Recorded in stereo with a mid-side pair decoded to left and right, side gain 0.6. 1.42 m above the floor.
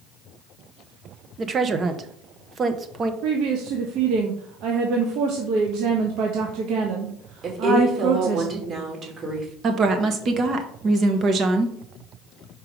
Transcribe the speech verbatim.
The treasure hunt. Flint's point. Previous to the feeding, I had been forcibly examined by Doctor Gannon. If any I fellow protested. wanted now to grief. A brat must be got, resumed Prejean.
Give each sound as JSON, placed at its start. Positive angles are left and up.
{"t": 1.4, "sound": "a woman speaking", "azimuth_deg": -35, "distance_m": 0.9}
{"t": 3.2, "sound": "a woman speaking", "azimuth_deg": -70, "distance_m": 1.2}
{"t": 7.4, "sound": "a woman speaking", "azimuth_deg": -35, "distance_m": 3.0}
{"t": 9.6, "sound": "a woman speaking", "azimuth_deg": -45, "distance_m": 1.4}